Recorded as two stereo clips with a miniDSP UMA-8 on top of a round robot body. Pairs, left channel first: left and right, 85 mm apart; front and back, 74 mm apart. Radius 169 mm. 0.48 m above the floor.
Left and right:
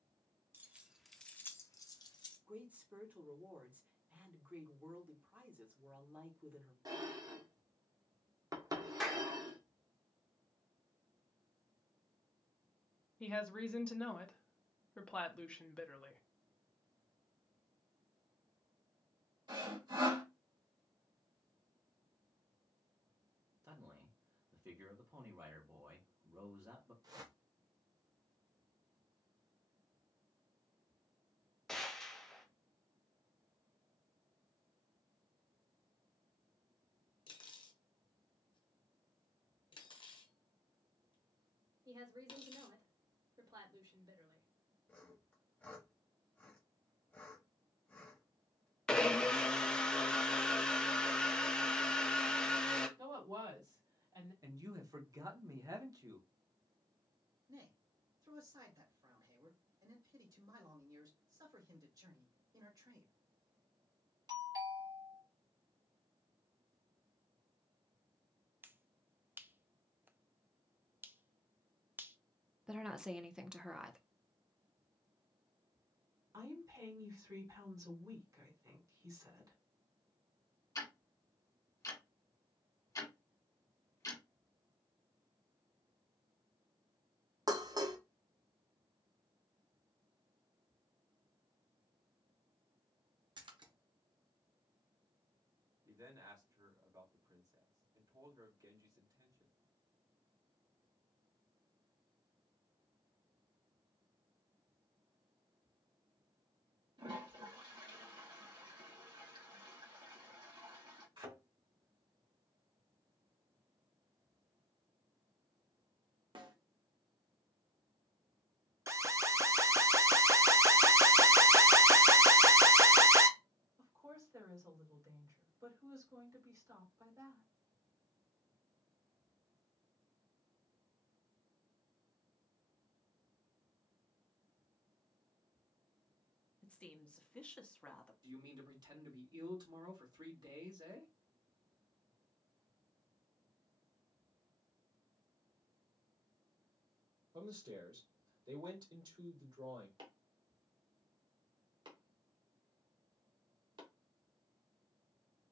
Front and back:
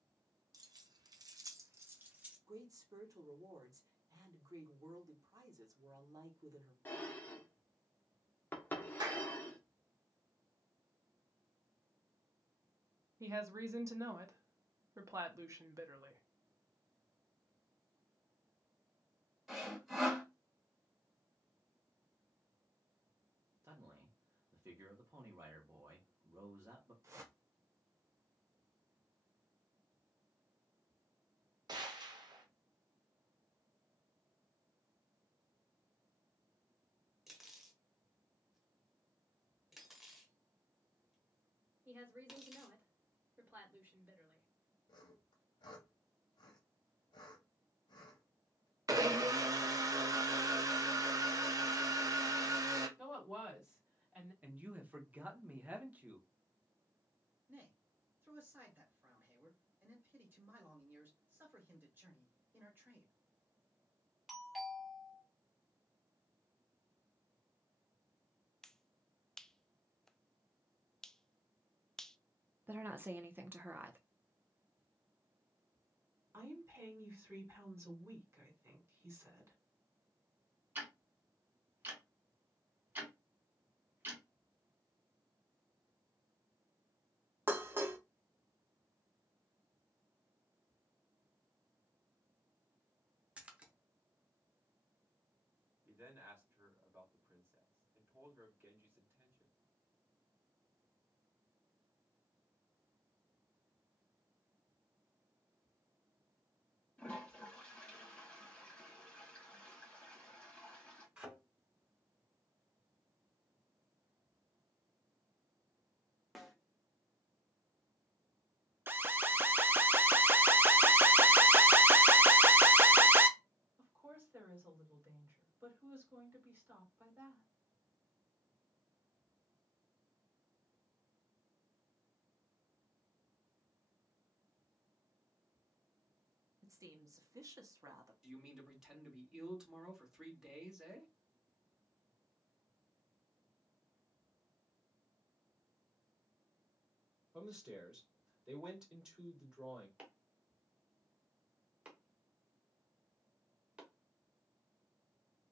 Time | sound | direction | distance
0.5 | keys jangling | 155° right | 0.8 m
2.5 | a woman speaking | 155° right | 1.3 m
6.8 | dishes clattering | 55° right | 1.0 m
9.0 | a clap | straight behind | 1.1 m
13.2 | a woman speaking | 165° left | 1.0 m
19.5 | sawing | 90° right | 2.5 m
23.6 | a man speaking | 135° right | 1.2 m
27.0 | a whoosh | 130° right | 0.6 m
31.7 | a gunshot | 175° left | 0.8 m
37.3 | cutlery clinking | 95° left | 0.9 m
41.9 | a woman speaking | 120° right | 3 m
44.9 | sawing | 20° left | 0.5 m
48.9 | a blender | 170° left | 0.8 m
53.0 | a woman speaking | 100° right | 3 m
54.4 | a man speaking | 115° right | 1.2 m
57.5 | a man speaking | 120° right | 3 m
64.3 | a doorbell | 90° right | 2 m
68.6 | a finger snap | 75° right | 0.5 m
72.7 | a woman speaking | 160° right | 0.8 m
76.3 | a woman speaking | 130° right | 2 m
80.8 | ticking | 125° left | 1.6 m
87.5 | dishes clattering | 120° right | 0.7 m
93.4 | a splash | 105° right | 0.8 m
95.8 | a man speaking | 120° right | 2.5 m
107.0 | a toilet flushing | 70° right | 2.5 m
111.2 | a thud | 105° right | 2.5 m
116.3 | a snare drum | 90° right | 0.9 m
118.9 | an alarm | 125° right | 0.5 m
123.8 | a woman speaking | 125° right | 2.5 m
136.6 | a woman speaking | 160° left | 1.0 m
138.2 | a man speaking | 95° right | 1.9 m
147.3 | a man speaking | 100° right | 2.5 m
150.0 | chopping | 105° right | 1.2 m